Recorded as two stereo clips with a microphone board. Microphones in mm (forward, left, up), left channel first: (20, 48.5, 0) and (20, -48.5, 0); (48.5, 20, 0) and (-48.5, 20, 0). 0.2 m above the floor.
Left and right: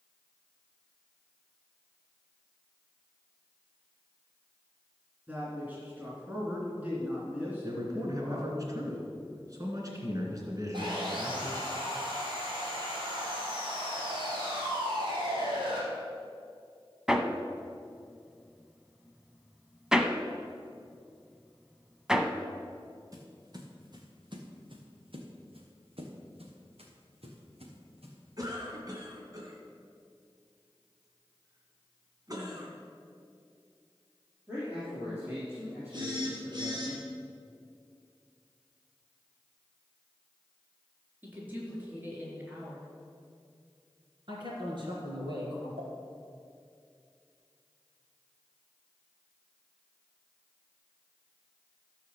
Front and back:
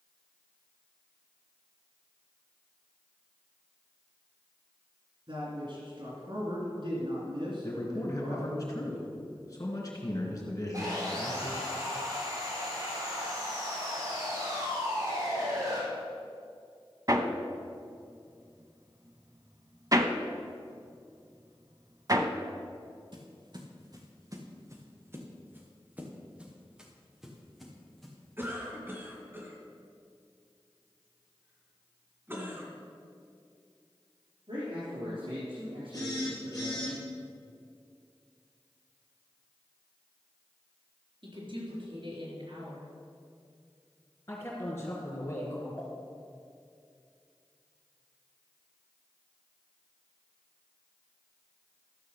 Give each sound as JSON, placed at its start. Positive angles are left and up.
{"t": 5.3, "sound": "a man speaking", "azimuth_deg": -160, "distance_m": 2.5}
{"t": 7.6, "sound": "a man speaking", "azimuth_deg": -45, "distance_m": 2.5}
{"t": 10.7, "sound": "sawing", "azimuth_deg": -125, "distance_m": 3.5}
{"t": 17.1, "sound": "hammering", "azimuth_deg": -170, "distance_m": 0.7}
{"t": 23.1, "sound": "footsteps", "azimuth_deg": -145, "distance_m": 2.5}
{"t": 28.4, "sound": "a cough", "azimuth_deg": -120, "distance_m": 2.5}
{"t": 34.5, "sound": "a man speaking", "azimuth_deg": -160, "distance_m": 3.5}
{"t": 35.9, "sound": "a phone buzzing", "azimuth_deg": -50, "distance_m": 3.5}
{"t": 41.2, "sound": "a woman speaking", "azimuth_deg": -160, "distance_m": 3.5}
{"t": 44.3, "sound": "a man speaking", "azimuth_deg": -60, "distance_m": 3.5}
{"t": 45.8, "sound": "a pop", "azimuth_deg": -75, "distance_m": 3.0}